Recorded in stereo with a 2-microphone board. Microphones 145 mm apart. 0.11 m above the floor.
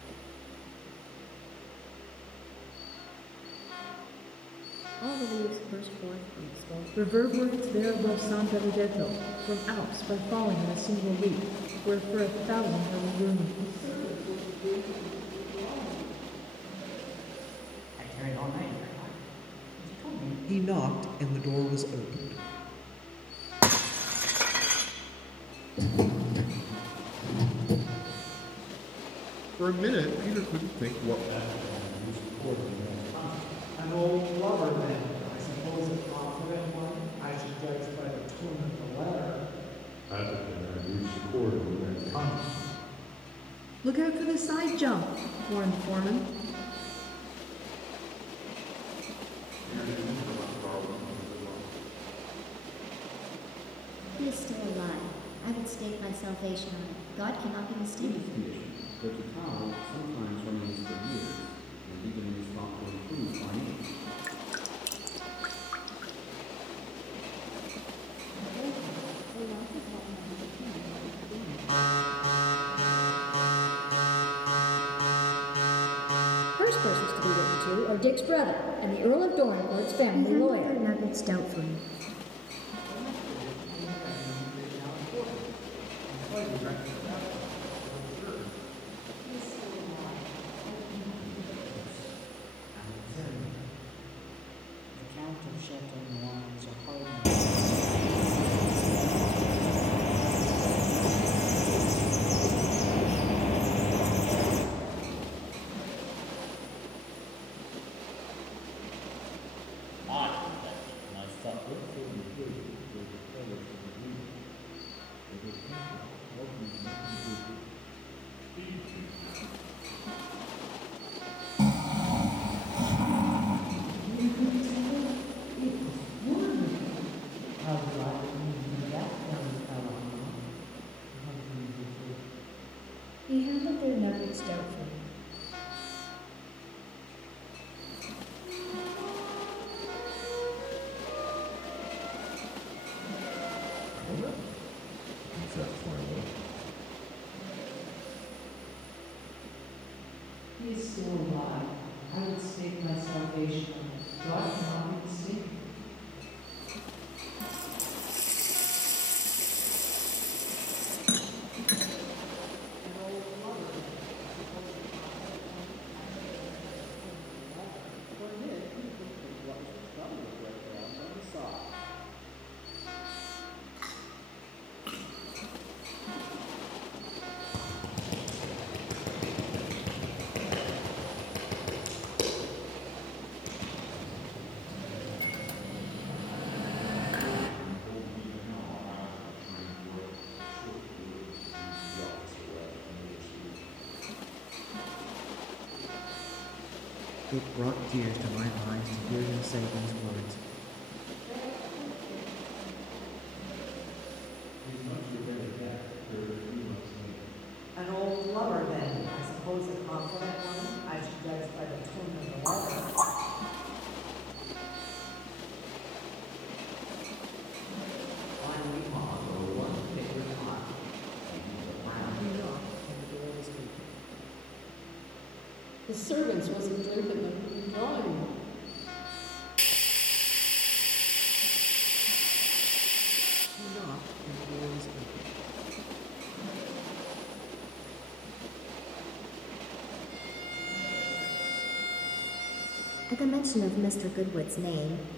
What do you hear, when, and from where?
5.0 s a woman speaking: 10° left (ahead or behind), 1.1 m
7.0 s a woman speaking: 10° right (ahead or behind), 1.1 m
13.6 s a woman speaking: 75° left (ahead or behind), 6.5 m
18.0 s a man speaking: 15° right (ahead or behind), 5.5 m
20.5 s a woman speaking: centre (ahead or behind), 1.6 m
23.6 s breaking glass: 15° right (ahead or behind), 0.8 m
25.8 s a drawer: 30° left (ahead or behind), 0.7 m
29.6 s a man speaking: centre (ahead or behind), 1.1 m
31.3 s a man speaking: 75° left (ahead or behind), 6 m
33.8 s a woman speaking: 25° left (ahead or behind), 7 m
40.1 s a man speaking: 15° right (ahead or behind), 4 m
43.8 s a woman speaking: 5° right (ahead or behind), 1.1 m
49.6 s a man speaking: 20° left (ahead or behind), 6 m
54.2 s a woman speaking: 30° right (ahead or behind), 1.9 m
58.0 s a man speaking: 40° left (ahead or behind), 2.5 m
64.2 s dripping: 20° left (ahead or behind), 0.7 m
68.5 s a woman speaking: 20° left (ahead or behind), 2.5 m
71.7 s an alarm: 45° left (ahead or behind), 5 m
76.6 s a woman speaking: 40° left (ahead or behind), 1.3 m
80.1 s a woman speaking: 25° right (ahead or behind), 1.1 m
82.9 s a man speaking: 5° left (ahead or behind), 6 m
89.2 s a woman speaking: 40° left (ahead or behind), 6.5 m
90.9 s a man speaking: 10° left (ahead or behind), 6.5 m
94.9 s a man speaking: 15° right (ahead or behind), 2.5 m
97.2 s a bird: 55° left (ahead or behind), 1.4 m
110.1 s a man speaking: 35° right (ahead or behind), 2.5 m
111.6 s a man speaking: 60° left (ahead or behind), 2.5 m
118.5 s a man speaking: 40° left (ahead or behind), 7 m
121.6 s snoring: 30° right (ahead or behind), 1.3 m
123.7 s a woman speaking: 60° left (ahead or behind), 5 m
127.6 s a woman speaking: 20° right (ahead or behind), 4 m
133.3 s a woman speaking: 45° right (ahead or behind), 2.0 m
138.4 s a flute: 75° left (ahead or behind), 6.5 m
143.9 s a man speaking: 10° right (ahead or behind), 1.5 m
150.6 s a woman speaking: 70° left (ahead or behind), 6 m
157.4 s a running tap: 25° left (ahead or behind), 1.5 m
161.1 s a rattle: 15° left (ahead or behind), 0.8 m
162.8 s a woman speaking: 5° left (ahead or behind), 3.5 m
168.2 s a man speaking: 35° right (ahead or behind), 2.0 m
173.8 s chewing: 10° right (ahead or behind), 3.5 m
177.5 s a clap: 75° left (ahead or behind), 4 m
183.9 s a microwave: 40° right (ahead or behind), 1.5 m
187.6 s a man speaking: 75° left (ahead or behind), 6.5 m
191.9 s a man speaking: 60° left (ahead or behind), 5 m
197.3 s a man speaking: 25° left (ahead or behind), 1.7 m
201.2 s a woman speaking: 15° right (ahead or behind), 7 m
204.6 s a man speaking: 60° left (ahead or behind), 6.5 m
207.8 s a woman speaking: 15° left (ahead or behind), 8 m
212.4 s knocking: centre (ahead or behind), 2 m
218.4 s a man speaking: 55° left (ahead or behind), 6 m
222.2 s a woman speaking: 25° right (ahead or behind), 1.3 m
225.9 s a woman speaking: 45° left (ahead or behind), 3.5 m
229.6 s frying: 10° left (ahead or behind), 0.6 m
233.6 s a woman speaking: 5° left (ahead or behind), 1.3 m
240.1 s a violin: 60° left (ahead or behind), 5.5 m
243.1 s a woman speaking: 20° left (ahead or behind), 1.1 m